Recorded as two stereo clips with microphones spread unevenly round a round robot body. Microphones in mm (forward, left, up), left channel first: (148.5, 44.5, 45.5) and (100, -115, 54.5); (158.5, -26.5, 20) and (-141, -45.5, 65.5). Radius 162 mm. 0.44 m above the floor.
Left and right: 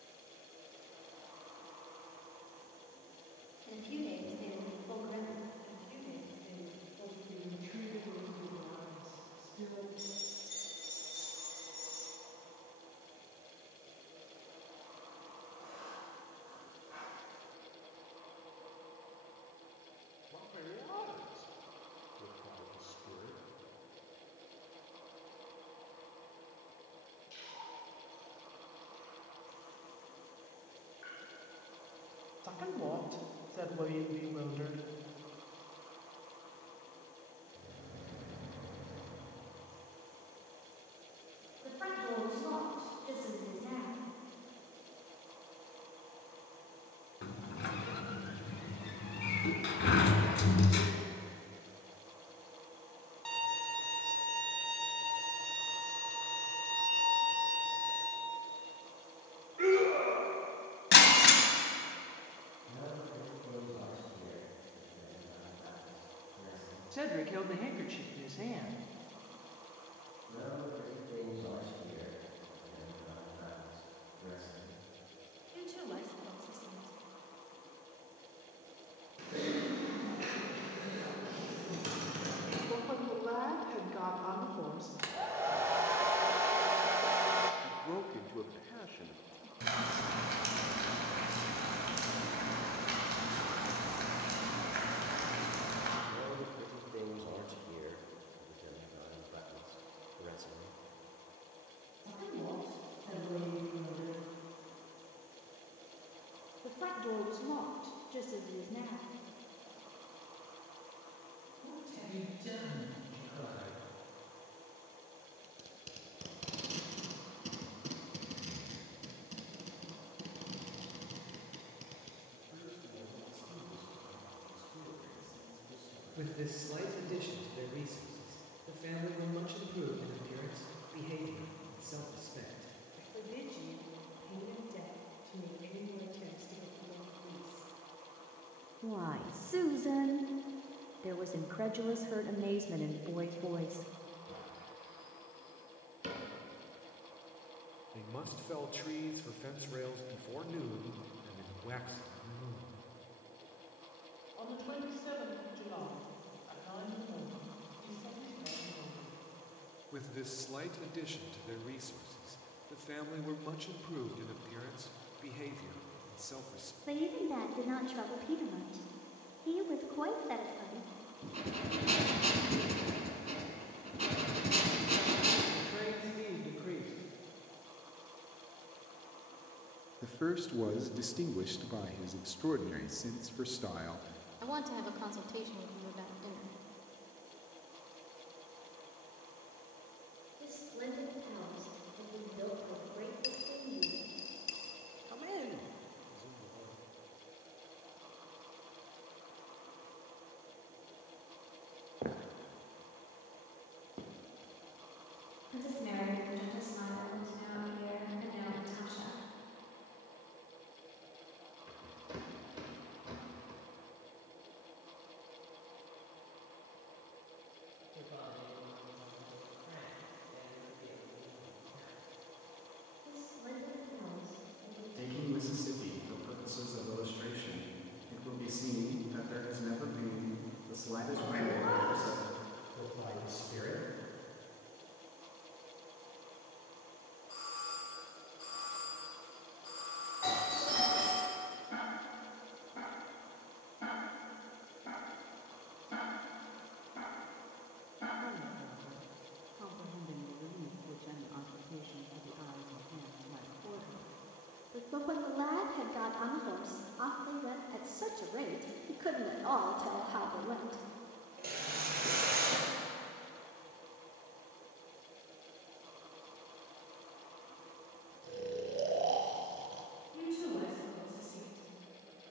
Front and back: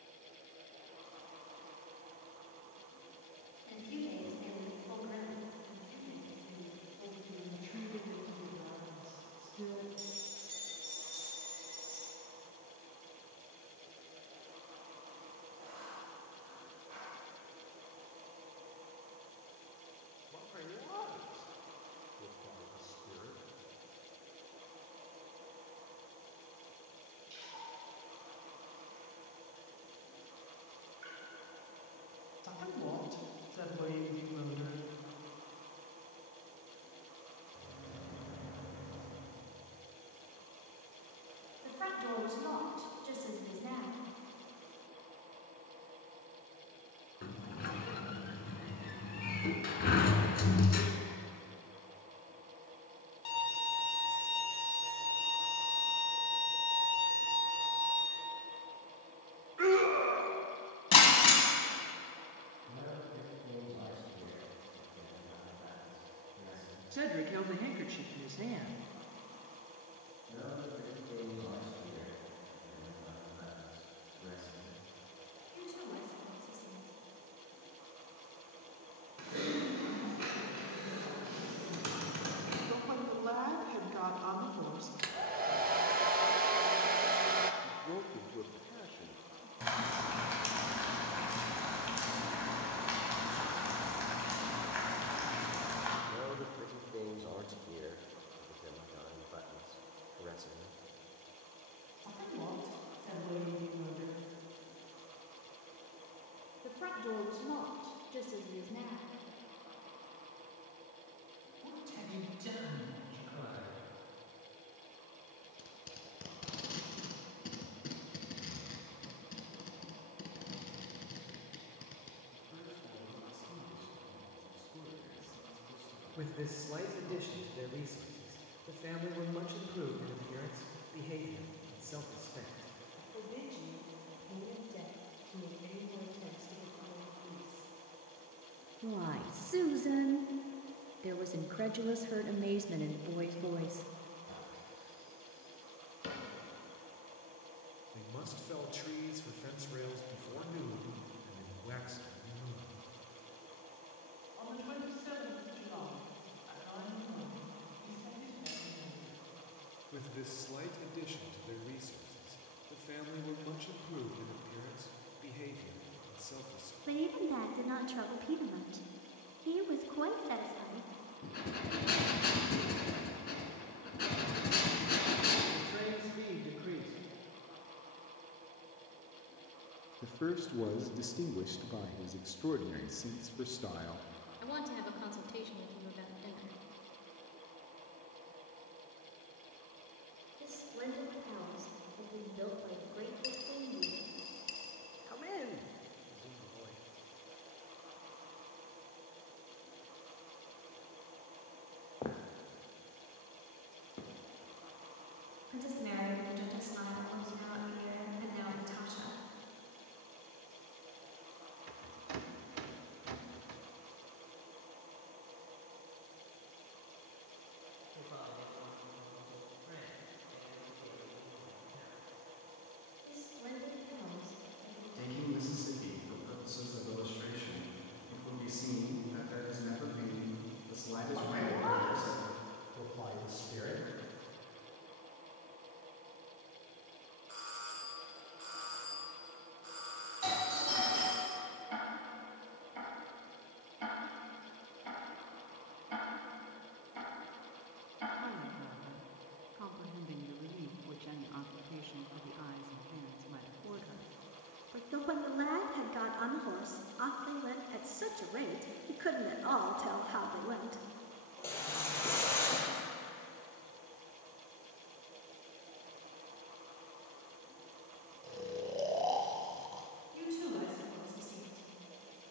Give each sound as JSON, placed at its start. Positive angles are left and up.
{"t": 3.7, "sound": "a woman speaking", "azimuth_deg": 15, "distance_m": 2.5}
{"t": 5.6, "sound": "a woman speaking", "azimuth_deg": 30, "distance_m": 2.5}
{"t": 7.3, "sound": "a woman speaking", "azimuth_deg": -105, "distance_m": 3.5}
{"t": 10.0, "sound": "keys jangling", "azimuth_deg": 165, "distance_m": 5.5}
{"t": 15.6, "sound": "writing", "azimuth_deg": 170, "distance_m": 5.5}
{"t": 20.3, "sound": "a man speaking", "azimuth_deg": 65, "distance_m": 1.4}
{"t": 27.3, "sound": "a splash", "azimuth_deg": 130, "distance_m": 5.5}
{"t": 32.4, "sound": "a woman speaking", "azimuth_deg": -25, "distance_m": 2.5}
{"t": 37.5, "sound": "a microwave", "azimuth_deg": -95, "distance_m": 2.0}
{"t": 41.6, "sound": "a woman speaking", "azimuth_deg": 170, "distance_m": 2.5}
{"t": 47.2, "sound": "a sliding door", "azimuth_deg": 70, "distance_m": 0.7}
{"t": 53.2, "sound": "a violin", "azimuth_deg": -10, "distance_m": 2.0}
{"t": 59.6, "sound": "a scream", "azimuth_deg": -145, "distance_m": 1.2}
{"t": 60.9, "sound": "breaking glass", "azimuth_deg": 75, "distance_m": 1.5}
{"t": 62.7, "sound": "a man speaking", "azimuth_deg": 115, "distance_m": 4.5}
{"t": 66.9, "sound": "a woman speaking", "azimuth_deg": 165, "distance_m": 0.9}
{"t": 70.3, "sound": "a man speaking", "azimuth_deg": -85, "distance_m": 5.5}
{"t": 75.5, "sound": "a woman speaking", "azimuth_deg": -20, "distance_m": 3.5}
{"t": 79.2, "sound": "typing on a keyboard", "azimuth_deg": -150, "distance_m": 2.0}
{"t": 82.7, "sound": "a woman speaking", "azimuth_deg": 160, "distance_m": 1.2}
{"t": 85.0, "sound": "a hair dryer", "azimuth_deg": -160, "distance_m": 0.7}
{"t": 87.6, "sound": "a man speaking", "azimuth_deg": 25, "distance_m": 0.7}
{"t": 89.6, "sound": "frying", "azimuth_deg": -90, "distance_m": 2.0}
{"t": 96.1, "sound": "a man speaking", "azimuth_deg": -95, "distance_m": 1.2}
{"t": 102.0, "sound": "a woman speaking", "azimuth_deg": -175, "distance_m": 3.5}
{"t": 106.6, "sound": "a woman speaking", "azimuth_deg": 50, "distance_m": 1.1}
{"t": 111.6, "sound": "a man speaking", "azimuth_deg": -165, "distance_m": 3.5}
{"t": 115.4, "sound": "tape being pulled", "azimuth_deg": -60, "distance_m": 1.6}
{"t": 122.3, "sound": "a man speaking", "azimuth_deg": -95, "distance_m": 4.0}
{"t": 126.2, "sound": "a man speaking", "azimuth_deg": -90, "distance_m": 1.4}
{"t": 133.0, "sound": "a woman speaking", "azimuth_deg": 70, "distance_m": 1.6}
{"t": 138.8, "sound": "a woman speaking", "azimuth_deg": -170, "distance_m": 0.8}
{"t": 144.3, "sound": "a clink", "azimuth_deg": 170, "distance_m": 5.0}
{"t": 146.0, "sound": "a cupboard door", "azimuth_deg": -65, "distance_m": 3.0}
{"t": 147.9, "sound": "a man speaking", "azimuth_deg": 0, "distance_m": 1.6}
{"t": 154.4, "sound": "a woman speaking", "azimuth_deg": 10, "distance_m": 3.0}
{"t": 158.5, "sound": "a snare drum", "azimuth_deg": 125, "distance_m": 2.5}
{"t": 159.9, "sound": "a man speaking", "azimuth_deg": -10, "distance_m": 1.2}
{"t": 166.9, "sound": "a woman speaking", "azimuth_deg": 165, "distance_m": 0.9}
{"t": 171.2, "sound": "breathing", "azimuth_deg": -55, "distance_m": 2.0}
{"t": 175.5, "sound": "a man speaking", "azimuth_deg": 150, "distance_m": 1.1}
{"t": 180.0, "sound": "a man speaking", "azimuth_deg": -10, "distance_m": 0.8}
{"t": 184.4, "sound": "a woman speaking", "azimuth_deg": -40, "distance_m": 1.3}
{"t": 190.4, "sound": "a woman speaking", "azimuth_deg": -130, "distance_m": 1.9}
{"t": 193.2, "sound": "a dropped coin", "azimuth_deg": 65, "distance_m": 1.2}
{"t": 195.1, "sound": "a man speaking", "azimuth_deg": -70, "distance_m": 1.2}
{"t": 202.0, "sound": "footsteps", "azimuth_deg": -75, "distance_m": 1.3}
{"t": 205.5, "sound": "a woman speaking", "azimuth_deg": 135, "distance_m": 2.0}
{"t": 211.7, "sound": "a rattle", "azimuth_deg": 180, "distance_m": 0.7}
{"t": 217.9, "sound": "a man speaking", "azimuth_deg": -150, "distance_m": 1.6}
{"t": 223.1, "sound": "a woman speaking", "azimuth_deg": 180, "distance_m": 2.5}
{"t": 224.9, "sound": "a man speaking", "azimuth_deg": -30, "distance_m": 5.5}
{"t": 231.1, "sound": "a man speaking", "azimuth_deg": 85, "distance_m": 2.5}
{"t": 237.3, "sound": "a doorbell", "azimuth_deg": 130, "distance_m": 2.5}
{"t": 240.2, "sound": "a doorbell", "azimuth_deg": 150, "distance_m": 2.5}
{"t": 241.7, "sound": "ticking", "azimuth_deg": 155, "distance_m": 3.0}
{"t": 248.2, "sound": "a woman speaking", "azimuth_deg": -170, "distance_m": 0.9}
{"t": 254.9, "sound": "a woman speaking", "azimuth_deg": -150, "distance_m": 0.9}
{"t": 261.4, "sound": "a whoosh", "azimuth_deg": -80, "distance_m": 1.9}
{"t": 268.2, "sound": "snoring", "azimuth_deg": -95, "distance_m": 1.0}
{"t": 270.1, "sound": "a woman speaking", "azimuth_deg": 150, "distance_m": 3.5}